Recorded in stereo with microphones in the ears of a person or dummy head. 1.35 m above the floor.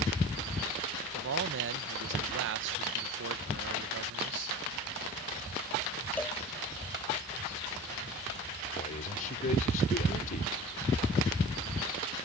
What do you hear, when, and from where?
1.1 s a man speaking: 65° right (ahead or behind)
6.2 s a cowbell: 10° left (ahead or behind)
8.8 s a man speaking: 45° left (ahead or behind)